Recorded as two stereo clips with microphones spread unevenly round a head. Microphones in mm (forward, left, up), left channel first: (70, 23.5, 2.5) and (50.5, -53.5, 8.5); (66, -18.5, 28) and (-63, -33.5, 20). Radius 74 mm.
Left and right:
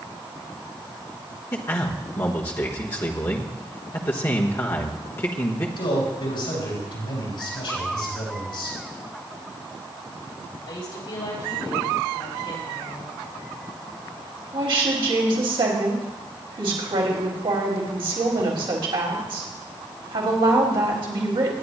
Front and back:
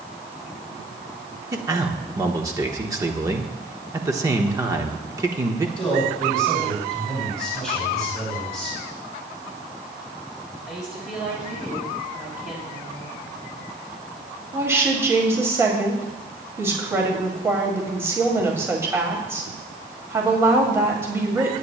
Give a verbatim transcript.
"Get out," mumbled Stacy sleepily, at the same time kicking Vic. Still, they were subject to many special disabilities. I used to feel like you did when I kid anymore. Why should James the Second, whose credit required the concealment of such acts, have allowed that to be written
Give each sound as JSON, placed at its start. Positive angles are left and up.
{"t": 1.5, "sound": "a man speaking", "azimuth_deg": 130, "distance_m": 1.1}
{"t": 5.8, "sound": "a man speaking", "azimuth_deg": 90, "distance_m": 6.5}
{"t": 10.7, "sound": "a woman speaking", "azimuth_deg": 100, "distance_m": 4.5}
{"t": 14.5, "sound": "a woman speaking", "azimuth_deg": -105, "distance_m": 2.0}